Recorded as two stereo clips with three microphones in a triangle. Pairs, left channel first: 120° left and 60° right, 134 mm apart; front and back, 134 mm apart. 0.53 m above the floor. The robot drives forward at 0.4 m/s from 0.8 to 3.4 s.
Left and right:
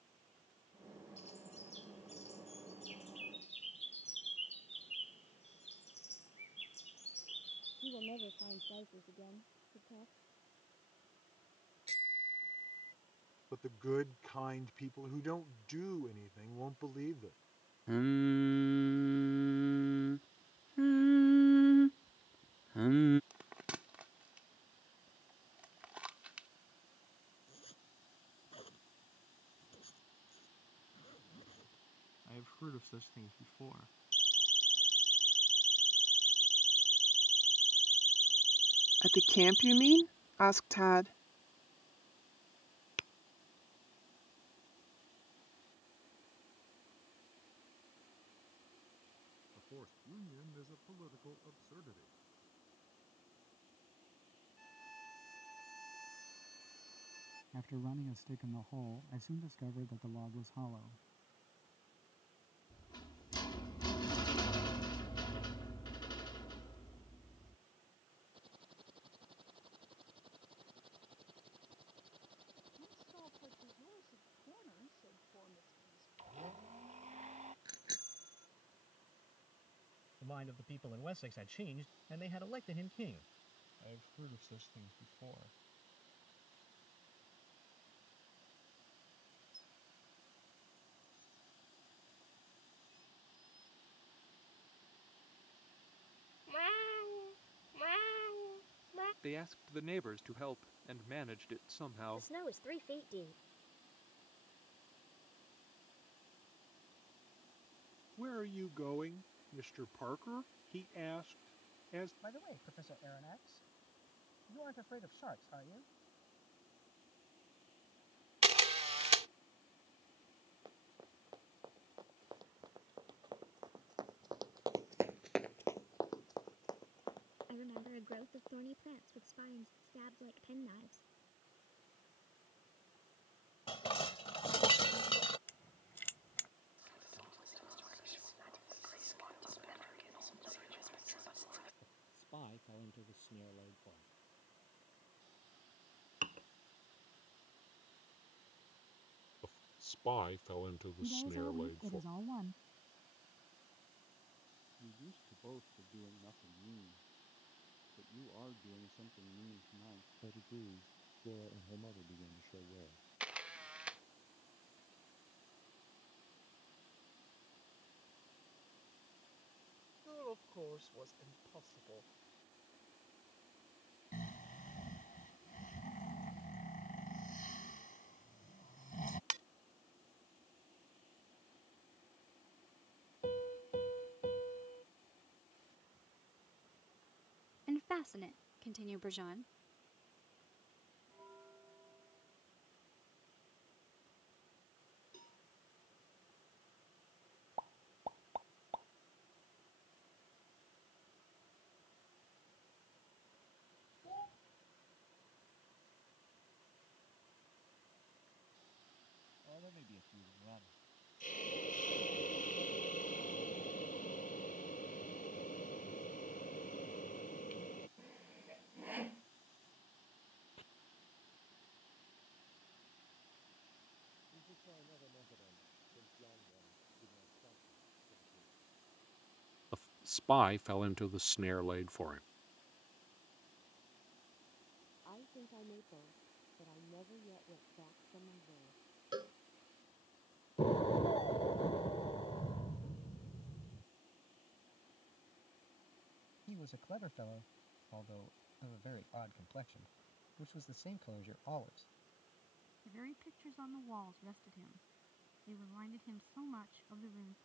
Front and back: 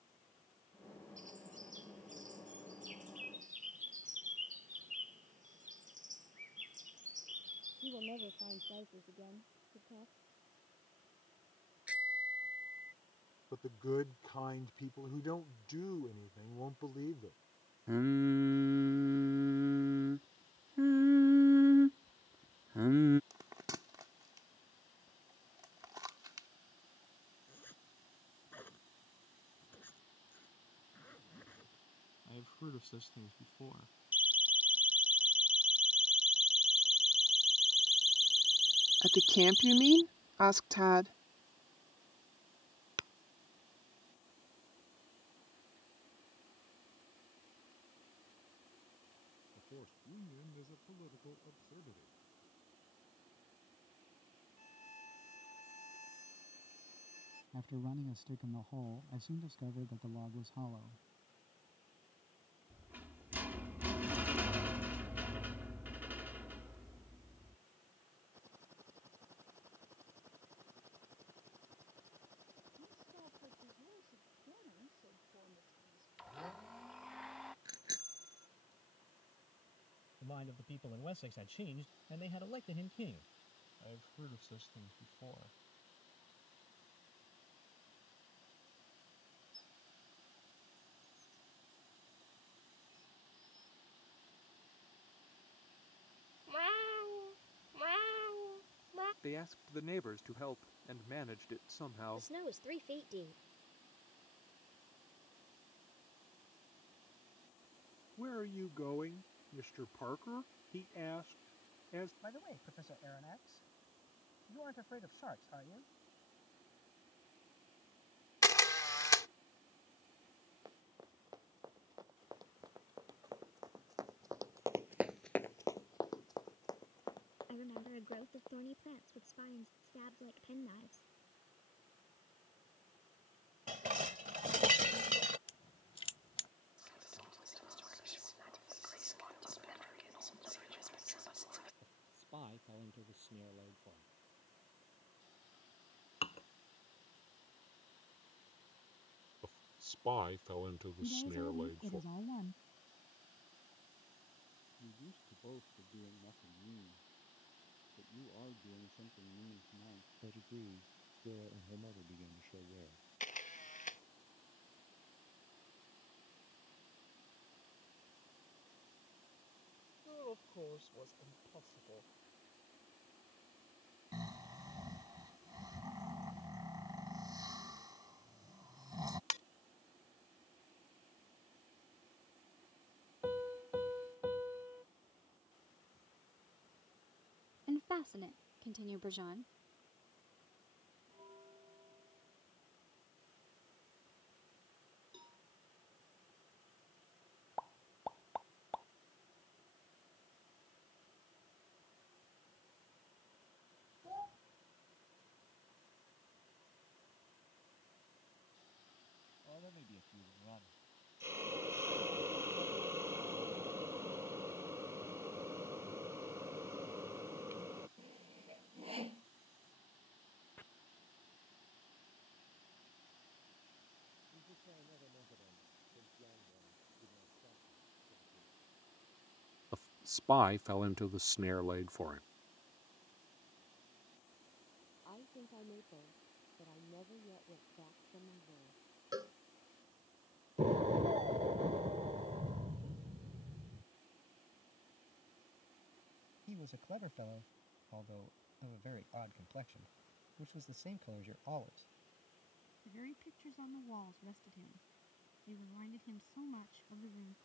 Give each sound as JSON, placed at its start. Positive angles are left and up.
{"t": 1.2, "sound": "a bird", "azimuth_deg": 155}
{"t": 7.8, "sound": "a woman speaking", "azimuth_deg": 145}
{"t": 11.9, "sound": "a bicycle bell", "azimuth_deg": -100}
{"t": 13.5, "sound": "a man speaking", "azimuth_deg": 35}
{"t": 17.9, "sound": "singing", "azimuth_deg": -160}
{"t": 23.3, "sound": "a bell", "azimuth_deg": -135}
{"t": 27.5, "sound": "a zipper", "azimuth_deg": 75}
{"t": 32.2, "sound": "a man speaking", "azimuth_deg": 45}
{"t": 34.1, "sound": "a siren", "azimuth_deg": 100}
{"t": 39.0, "sound": "a woman speaking", "azimuth_deg": 170}
{"t": 43.0, "sound": "tapping", "azimuth_deg": 130}
{"t": 49.5, "sound": "a man speaking", "azimuth_deg": 5}
{"t": 54.6, "sound": "a violin", "azimuth_deg": 30}
{"t": 57.5, "sound": "a man speaking", "azimuth_deg": -130}
{"t": 62.7, "sound": "a rattle", "azimuth_deg": 115}
{"t": 68.3, "sound": "typing on a keyboard", "azimuth_deg": -110}
{"t": 72.8, "sound": "a woman speaking", "azimuth_deg": 180}
{"t": 76.2, "sound": "a blender", "azimuth_deg": -95}
{"t": 77.7, "sound": "a bicycle bell", "azimuth_deg": -120}
{"t": 80.2, "sound": "a man speaking", "azimuth_deg": 35}
{"t": 83.8, "sound": "a man speaking", "azimuth_deg": -40}
{"t": 89.5, "sound": "a squeak", "azimuth_deg": -115}
{"t": 96.5, "sound": "a cat meowing", "azimuth_deg": 140}
{"t": 99.2, "sound": "a man speaking", "azimuth_deg": 15}
{"t": 102.2, "sound": "a woman speaking", "azimuth_deg": -165}
{"t": 108.2, "sound": "a man speaking", "azimuth_deg": 25}
{"t": 112.2, "sound": "a man speaking", "azimuth_deg": 60}
{"t": 118.4, "sound": "a camera shutter", "azimuth_deg": -55}
{"t": 120.7, "sound": "running footsteps", "azimuth_deg": -120}
{"t": 127.5, "sound": "a woman speaking", "azimuth_deg": -30}
{"t": 133.7, "sound": "dishes clattering", "azimuth_deg": 165}
{"t": 135.5, "sound": "crushing", "azimuth_deg": 45}
{"t": 136.8, "sound": "whispering", "azimuth_deg": -110}
{"t": 141.8, "sound": "a man speaking", "azimuth_deg": 145}
{"t": 146.2, "sound": "dishes clattering", "azimuth_deg": -40}
{"t": 149.4, "sound": "a man speaking", "azimuth_deg": 145}
{"t": 151.0, "sound": "a woman speaking", "azimuth_deg": 5}
{"t": 154.8, "sound": "a man speaking", "azimuth_deg": 30}
{"t": 160.2, "sound": "a man speaking", "azimuth_deg": -175}
{"t": 163.2, "sound": "a camera shutter", "azimuth_deg": 20}
{"t": 170.1, "sound": "a woman speaking", "azimuth_deg": 30}
{"t": 174.1, "sound": "snoring", "azimuth_deg": 120}
{"t": 179.3, "sound": "a ringtone", "azimuth_deg": -35}
{"t": 183.2, "sound": "a piano", "azimuth_deg": 105}
{"t": 187.7, "sound": "a woman speaking", "azimuth_deg": -145}
{"t": 191.1, "sound": "a bell", "azimuth_deg": -135}
{"t": 195.1, "sound": "a cowbell", "azimuth_deg": 125}
{"t": 197.6, "sound": "a pop", "azimuth_deg": -85}
{"t": 204.0, "sound": "a child speaking", "azimuth_deg": 115}
{"t": 209.4, "sound": "a man speaking", "azimuth_deg": -35}
{"t": 211.2, "sound": "a hiss", "azimuth_deg": 110}
{"t": 218.0, "sound": "sawing", "azimuth_deg": -135}
{"t": 220.6, "sound": "chopping", "azimuth_deg": 75}
{"t": 224.3, "sound": "a man speaking", "azimuth_deg": -165}
{"t": 229.7, "sound": "a man speaking", "azimuth_deg": -140}
{"t": 235.1, "sound": "a woman speaking", "azimuth_deg": 55}
{"t": 239.1, "sound": "a cowbell", "azimuth_deg": -120}
{"t": 240.6, "sound": "an explosion", "azimuth_deg": 155}
{"t": 246.5, "sound": "a man speaking", "azimuth_deg": 155}
{"t": 252.8, "sound": "a woman speaking", "azimuth_deg": 15}